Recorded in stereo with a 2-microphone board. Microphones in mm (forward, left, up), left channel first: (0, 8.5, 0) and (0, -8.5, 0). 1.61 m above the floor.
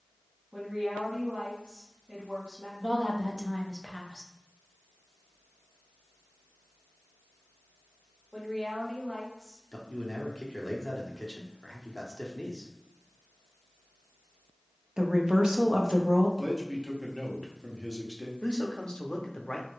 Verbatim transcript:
When reality likes, it works now. But all that bad time is past. When reality likes... Don't you and Amber kick your legs out in the kitchen, or have you got stiff knees? The reversal of the role. Ledgeby took a note from his extent. Whoso comes to look at the bright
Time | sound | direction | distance
0.5 | a woman speaking | 70° right (ahead or behind) | 1.3 m
2.8 | a woman speaking | 10° right (ahead or behind) | 0.8 m
8.3 | a woman speaking | 5° left (ahead or behind) | 1.3 m
9.7 | a man speaking | 30° left (ahead or behind) | 1.0 m
15.0 | a woman speaking | 35° right (ahead or behind) | 0.7 m
16.4 | a man speaking | 5° left (ahead or behind) | 1.0 m
18.4 | a man speaking | 50° left (ahead or behind) | 0.8 m